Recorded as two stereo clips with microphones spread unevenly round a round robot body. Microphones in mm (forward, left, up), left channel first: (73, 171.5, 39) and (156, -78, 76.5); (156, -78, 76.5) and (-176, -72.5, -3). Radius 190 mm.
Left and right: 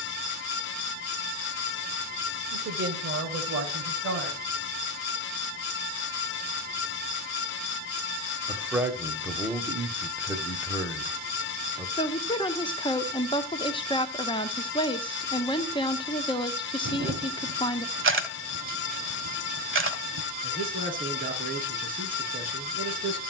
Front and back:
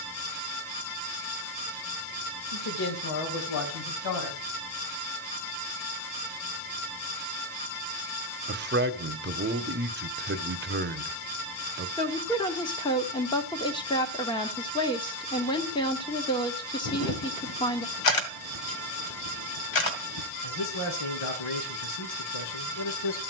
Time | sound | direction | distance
2.5 | a woman speaking | 30° right | 2.5 m
8.5 | a man speaking | 160° right | 1.2 m
12.0 | a woman speaking | 90° left | 1.3 m
16.9 | a camera shutter | 30° right | 2.5 m
20.4 | a man speaking | 15° right | 5.5 m